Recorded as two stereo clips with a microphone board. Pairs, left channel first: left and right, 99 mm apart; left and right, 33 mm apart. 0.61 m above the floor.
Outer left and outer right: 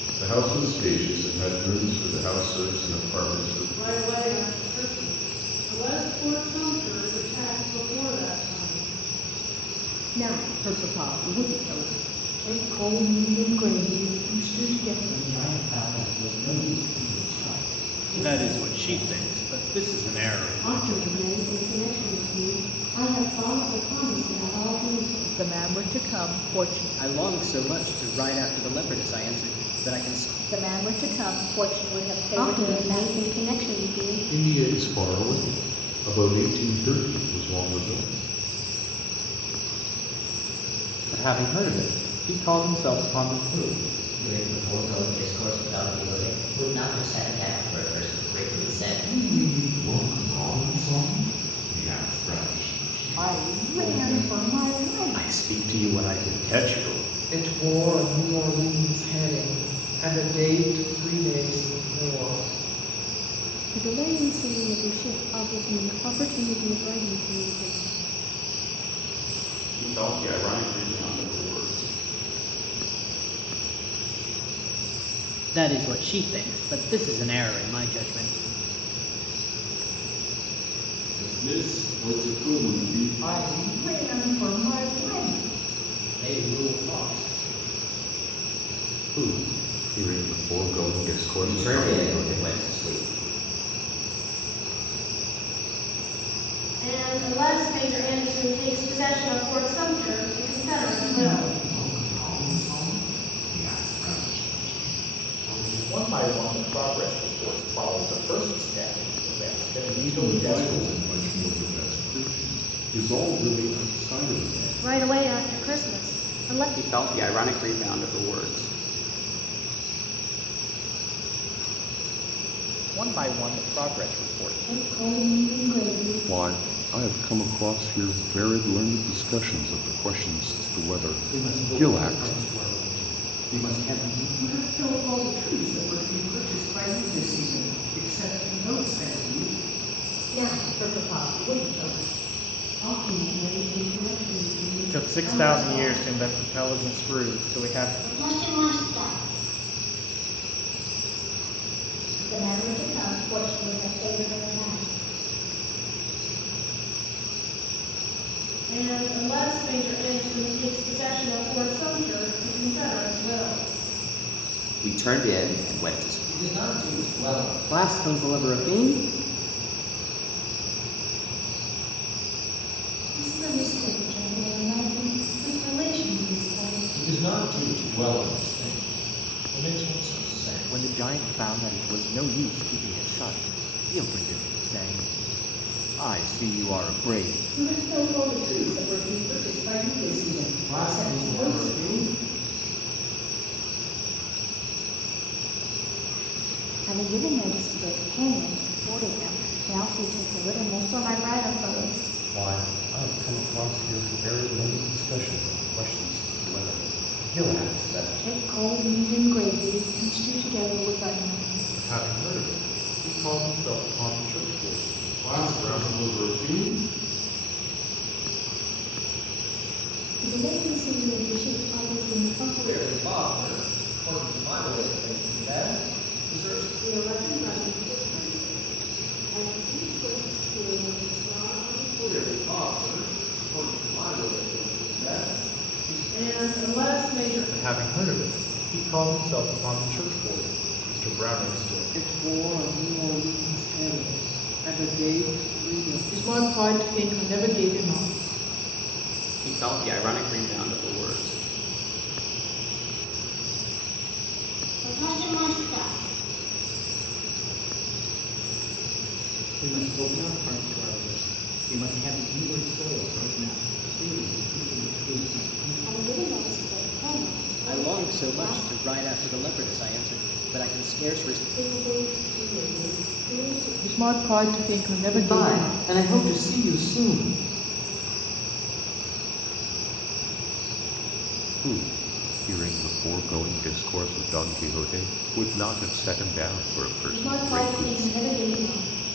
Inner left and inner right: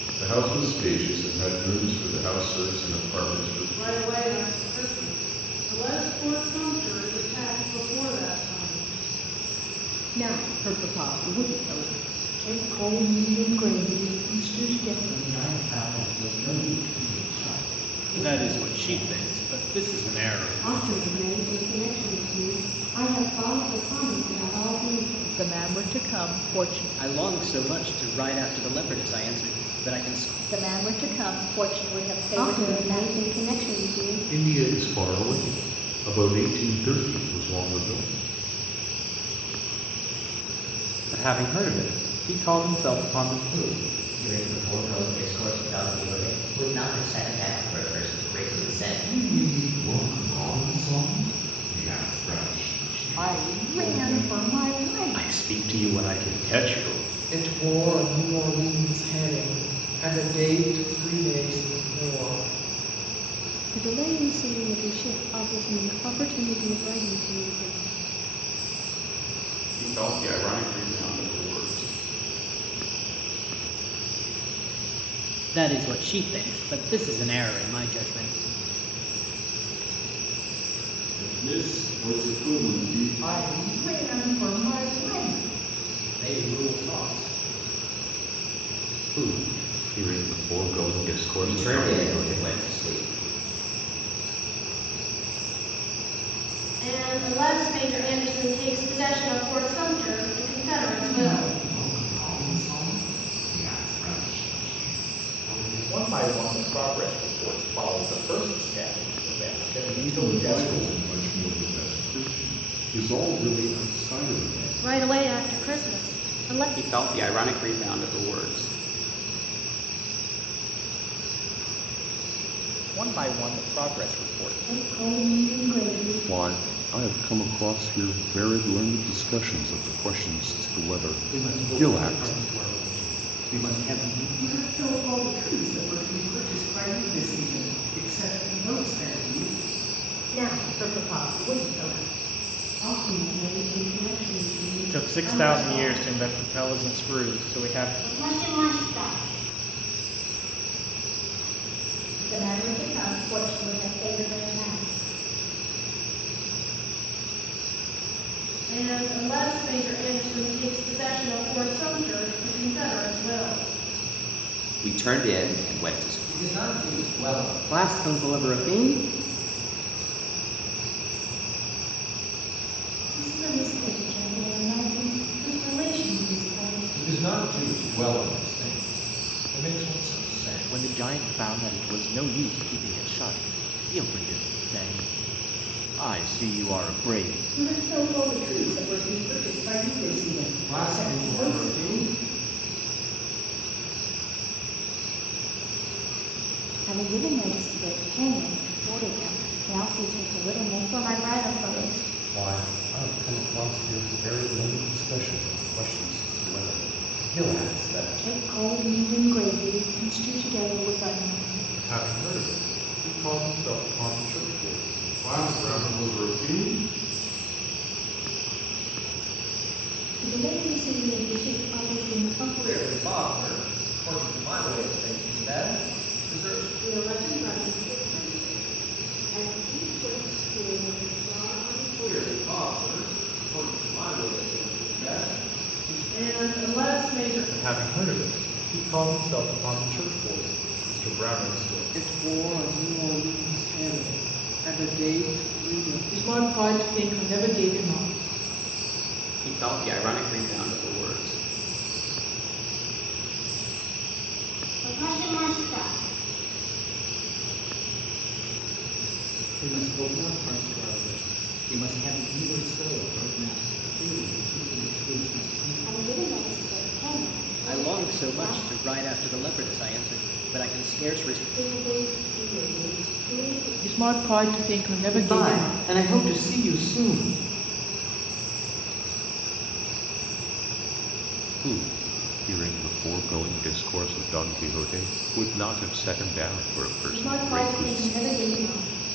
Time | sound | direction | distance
0.2 | a man speaking | 20° left (ahead or behind) | 3.5 m
3.7 | a woman speaking | 70° left (ahead or behind) | 4 m
10.2 | a woman speaking | 35° right (ahead or behind) | 1.0 m
12.4 | a woman speaking | 20° right (ahead or behind) | 1.9 m
15.0 | a man speaking | 80° left | 6 m
18.2 | a man speaking | 5° right (ahead or behind) | 1.2 m
20.6 | a woman speaking | 80° left | 6 m
25.2 | a woman speaking | 20° right (ahead or behind) | 0.7 m
27.0 | a man speaking | 30° left (ahead or behind) | 1.0 m
30.4 | a woman speaking | 25° right (ahead or behind) | 1.0 m
32.4 | a woman speaking | 5° right (ahead or behind) | 1.4 m
34.3 | a man speaking | 60° left (ahead or behind) | 1.4 m
41.1 | a man speaking | 45° left (ahead or behind) | 1.0 m
43.5 | a man speaking | 70° left (ahead or behind) | 4.5 m
49.0 | a man speaking | 30° left (ahead or behind) | 2 m
53.2 | a woman speaking | 45° right (ahead or behind) | 1.3 m
55.1 | a man speaking | 30° right (ahead or behind) | 1.2 m
57.3 | a woman speaking | 15° right (ahead or behind) | 2.5 m
63.8 | a woman speaking | 25° left (ahead or behind) | 0.8 m
69.8 | a man speaking | 45° left (ahead or behind) | 2.5 m
75.5 | a man speaking | 10° right (ahead or behind) | 0.6 m
81.2 | a man speaking | centre (ahead or behind) | 5.5 m
83.2 | a woman speaking | 20° left (ahead or behind) | 2.5 m
86.0 | a man speaking | 75° left (ahead or behind) | 6.5 m
89.2 | a man speaking | 35° left (ahead or behind) | 1.8 m
91.4 | a man speaking | 15° left (ahead or behind) | 2 m
96.8 | a woman speaking | 30° left (ahead or behind) | 6 m
100.9 | a man speaking | 45° left (ahead or behind) | 5.5 m
105.9 | a man speaking | 40° left (ahead or behind) | 2 m
109.9 | a man speaking | 25° right (ahead or behind) | 1.3 m
114.8 | a woman speaking | 25° right (ahead or behind) | 0.9 m
116.8 | a man speaking | 30° left (ahead or behind) | 1.1 m
123.0 | a man speaking | 10° right (ahead or behind) | 0.7 m
124.6 | a woman speaking | 45° left (ahead or behind) | 1.5 m
126.3 | a man speaking | 10° right (ahead or behind) | 0.6 m
131.3 | a man speaking | 45° left (ahead or behind) | 1.6 m
134.4 | a man speaking | 10° right (ahead or behind) | 6 m
140.3 | a woman speaking | 70° left (ahead or behind) | 2.0 m
142.8 | a woman speaking | 70° left (ahead or behind) | 3 m
144.8 | a man speaking | 25° left (ahead or behind) | 0.6 m
148.0 | a woman speaking | 55° right (ahead or behind) | 2.5 m
152.2 | a woman speaking | 55° left (ahead or behind) | 2.5 m
158.7 | a woman speaking | 75° left (ahead or behind) | 5 m
164.8 | a man speaking | 30° left (ahead or behind) | 0.9 m
166.3 | a man speaking | 70° right (ahead or behind) | 4 m
167.7 | a man speaking | 45° left (ahead or behind) | 0.8 m
173.1 | a woman speaking | centre (ahead or behind) | 3.5 m
176.9 | a man speaking | 80° left | 3 m
180.7 | a man speaking | 30° left (ahead or behind) | 0.7 m
187.5 | a man speaking | 50° right (ahead or behind) | 2 m
190.7 | a man speaking | 40° right (ahead or behind) | 4.5 m
196.9 | a woman speaking | 5° left (ahead or behind) | 0.9 m
200.9 | a woman speaking | 20° right (ahead or behind) | 1.2 m
202.3 | a man speaking | 10° right (ahead or behind) | 2.5 m
208.2 | a woman speaking | 10° right (ahead or behind) | 1.3 m
211.8 | a man speaking | 30° left (ahead or behind) | 1.7 m
215.2 | a man speaking | 75° left (ahead or behind) | 4.5 m
220.2 | a woman speaking | 75° right (ahead or behind) | 3 m
222.6 | a man speaking | 75° right (ahead or behind) | 3.5 m
226.8 | a woman speaking | 40° left (ahead or behind) | 2 m
232.0 | a man speaking | 80° left | 4.5 m
236.1 | a woman speaking | 75° left (ahead or behind) | 5 m
237.5 | a man speaking | 5° left (ahead or behind) | 2.0 m
241.9 | a woman speaking | 35° right (ahead or behind) | 1.0 m
246.1 | a woman speaking | 5° left (ahead or behind) | 1.9 m
249.4 | a man speaking | 5° left (ahead or behind) | 1.3 m
254.8 | a woman speaking | 75° left (ahead or behind) | 3 m
259.6 | a man speaking | 15° right (ahead or behind) | 1.8 m
265.9 | a woman speaking | 25° right (ahead or behind) | 1.6 m
267.7 | a man speaking | 40° right (ahead or behind) | 0.9 m
271.5 | a woman speaking | 60° right (ahead or behind) | 2.5 m
273.8 | a woman speaking | 35° right (ahead or behind) | 0.7 m
275.1 | a man speaking | 40° left (ahead or behind) | 1.6 m
281.6 | a man speaking | 25° left (ahead or behind) | 0.6 m
287.1 | a woman speaking | 45° left (ahead or behind) | 2.5 m